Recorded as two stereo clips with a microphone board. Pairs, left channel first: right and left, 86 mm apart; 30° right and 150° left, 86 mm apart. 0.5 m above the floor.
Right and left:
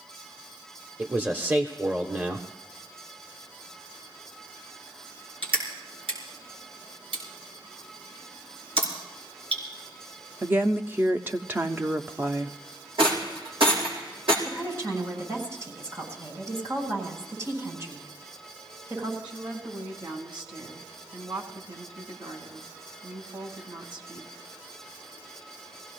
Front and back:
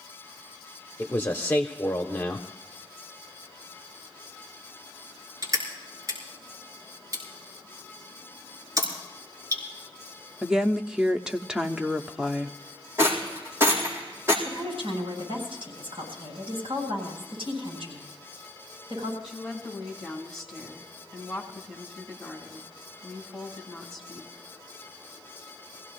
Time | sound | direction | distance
1.0 | a man speaking | 30° left | 0.9 m
5.4 | crushing | 100° left | 4.5 m
10.4 | a woman speaking | 80° left | 0.7 m
13.0 | a rattle | 85° left | 4.5 m
14.4 | a woman speaking | 140° left | 7 m
19.2 | a woman speaking | 60° left | 3 m